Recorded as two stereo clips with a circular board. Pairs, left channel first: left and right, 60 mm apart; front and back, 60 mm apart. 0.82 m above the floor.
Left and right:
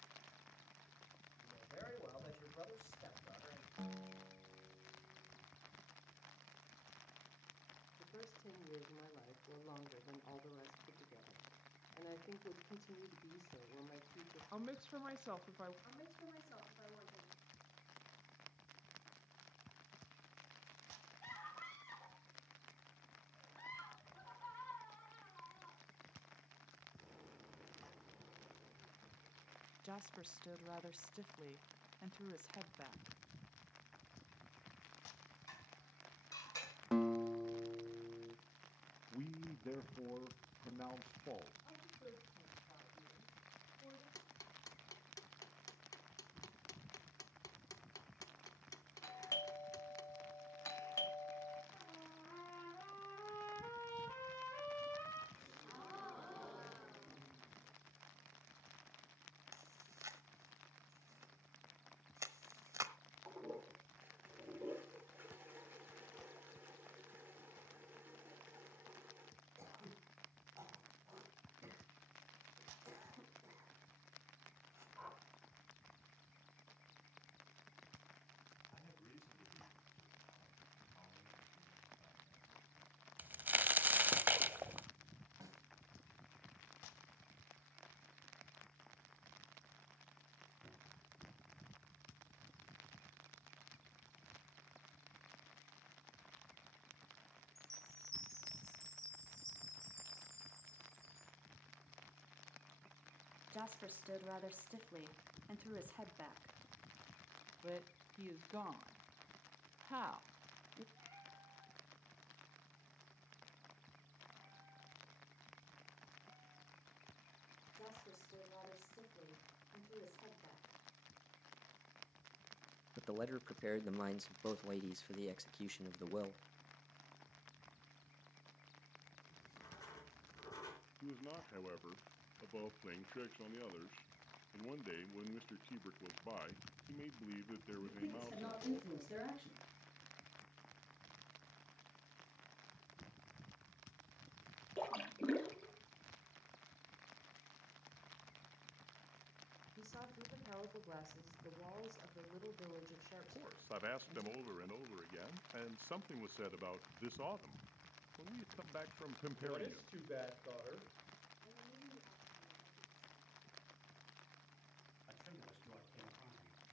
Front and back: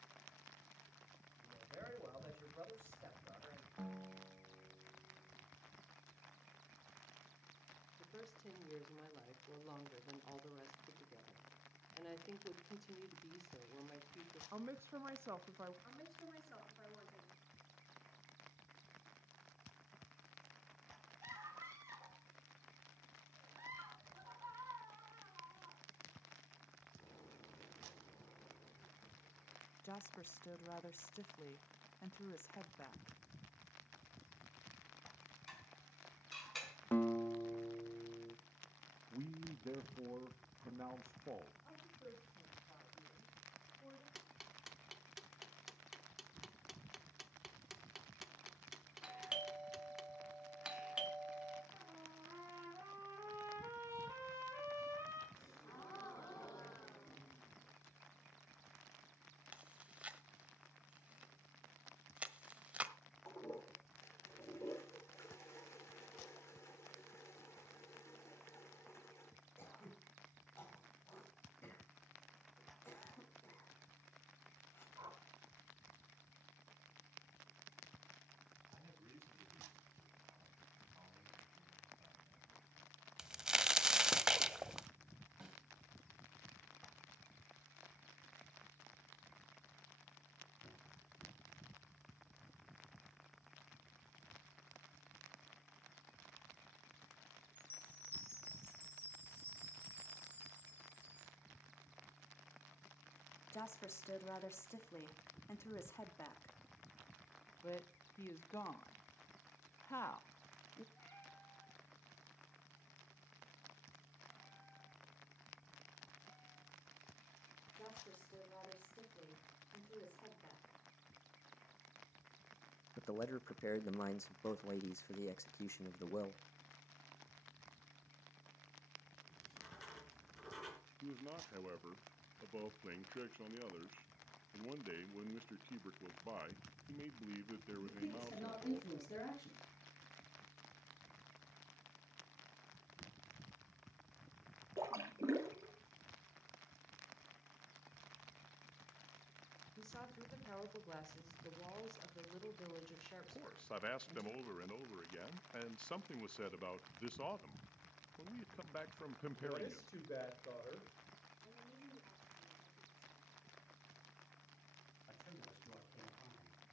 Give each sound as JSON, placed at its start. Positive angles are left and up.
{"t": 1.4, "sound": "a man speaking", "azimuth_deg": 130, "distance_m": 5.0}
{"t": 3.8, "sound": "a guitar", "azimuth_deg": -120, "distance_m": 1.9}
{"t": 8.0, "sound": "a woman speaking", "azimuth_deg": 90, "distance_m": 2.0}
{"t": 14.5, "sound": "a woman speaking", "azimuth_deg": -160, "distance_m": 0.7}
{"t": 15.8, "sound": "a woman speaking", "azimuth_deg": 85, "distance_m": 9.0}
{"t": 21.2, "sound": "a scream", "azimuth_deg": 135, "distance_m": 6.5}
{"t": 27.0, "sound": "an explosion", "azimuth_deg": -15, "distance_m": 2.5}
{"t": 29.8, "sound": "a woman speaking", "azimuth_deg": -25, "distance_m": 0.6}
{"t": 35.5, "sound": "dishes clattering", "azimuth_deg": 85, "distance_m": 5.0}
{"t": 36.9, "sound": "a guitar", "azimuth_deg": -15, "distance_m": 0.9}
{"t": 39.1, "sound": "a man speaking", "azimuth_deg": 155, "distance_m": 1.0}
{"t": 41.6, "sound": "a woman speaking", "azimuth_deg": 60, "distance_m": 6.0}
{"t": 44.1, "sound": "ticking", "azimuth_deg": 95, "distance_m": 0.9}
{"t": 49.0, "sound": "a doorbell", "azimuth_deg": 105, "distance_m": 2.0}
{"t": 51.7, "sound": "a trumpet", "azimuth_deg": 135, "distance_m": 4.5}
{"t": 55.3, "sound": "a gasp", "azimuth_deg": 0, "distance_m": 7.0}
{"t": 59.5, "sound": "chewing", "azimuth_deg": -115, "distance_m": 1.2}
{"t": 63.2, "sound": "a toilet flushing", "azimuth_deg": -35, "distance_m": 2.5}
{"t": 69.6, "sound": "throat clearing", "azimuth_deg": -50, "distance_m": 4.0}
{"t": 75.0, "sound": "a whoosh", "azimuth_deg": -175, "distance_m": 3.0}
{"t": 78.7, "sound": "a man speaking", "azimuth_deg": 135, "distance_m": 5.5}
{"t": 83.2, "sound": "a crack", "azimuth_deg": -110, "distance_m": 0.7}
{"t": 85.4, "sound": "a snare drum", "azimuth_deg": -100, "distance_m": 3.0}
{"t": 90.6, "sound": "a cupboard door", "azimuth_deg": 5, "distance_m": 7.5}
{"t": 97.5, "sound": "a chime", "azimuth_deg": -55, "distance_m": 6.5}
{"t": 103.5, "sound": "a woman speaking", "azimuth_deg": -35, "distance_m": 1.9}
{"t": 107.6, "sound": "a woman speaking", "azimuth_deg": -40, "distance_m": 1.0}
{"t": 110.9, "sound": "a cat meowing", "azimuth_deg": -50, "distance_m": 6.0}
{"t": 117.8, "sound": "a woman speaking", "azimuth_deg": 65, "distance_m": 3.5}
{"t": 123.0, "sound": "a man speaking", "azimuth_deg": -5, "distance_m": 0.5}
{"t": 129.3, "sound": "writing", "azimuth_deg": 90, "distance_m": 4.0}
{"t": 131.0, "sound": "a man speaking", "azimuth_deg": 145, "distance_m": 0.6}
{"t": 137.8, "sound": "a man speaking", "azimuth_deg": -15, "distance_m": 9.0}
{"t": 144.8, "sound": "a splash", "azimuth_deg": 160, "distance_m": 2.0}
{"t": 149.8, "sound": "a woman speaking", "azimuth_deg": -80, "distance_m": 2.5}
{"t": 153.3, "sound": "a man speaking", "azimuth_deg": -60, "distance_m": 0.5}
{"t": 159.3, "sound": "a woman speaking", "azimuth_deg": -30, "distance_m": 3.5}
{"t": 161.4, "sound": "a woman speaking", "azimuth_deg": 105, "distance_m": 8.5}
{"t": 165.1, "sound": "a man speaking", "azimuth_deg": -5, "distance_m": 5.5}